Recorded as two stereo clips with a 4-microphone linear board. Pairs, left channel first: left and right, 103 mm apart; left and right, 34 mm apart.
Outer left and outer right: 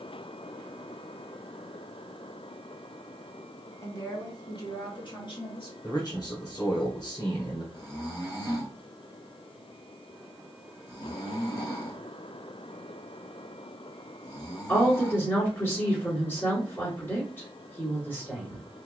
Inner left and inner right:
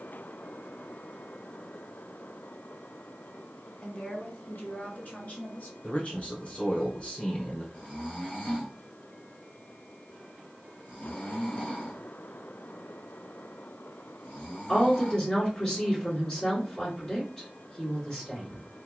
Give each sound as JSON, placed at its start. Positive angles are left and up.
{"t": 3.8, "sound": "a woman speaking", "side_deg": 35, "distance_m": 1.5}
{"t": 5.8, "sound": "a man speaking", "side_deg": 40, "distance_m": 1.6}
{"t": 7.7, "sound": "snoring", "side_deg": 40, "distance_m": 1.8}
{"t": 14.7, "sound": "a woman speaking", "side_deg": 20, "distance_m": 2.5}